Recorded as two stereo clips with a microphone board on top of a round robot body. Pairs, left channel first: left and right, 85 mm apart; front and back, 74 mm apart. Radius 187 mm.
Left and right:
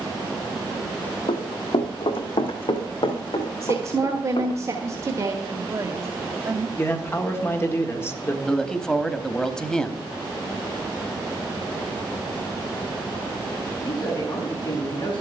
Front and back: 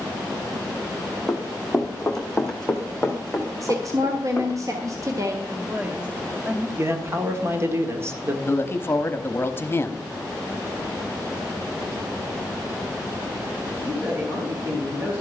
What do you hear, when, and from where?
1.3 s running footsteps: 90° left, 1.6 m; by 4.6 s 80° left, 3.5 m
3.6 s a woman speaking: 140° right, 1.6 m
5.5 s a woman speaking: 125° right, 1.7 m
6.8 s a man speaking: 140° left, 1.9 m
8.5 s a woman speaking: 15° left, 1.3 m
13.8 s a man speaking: 125° left, 4.5 m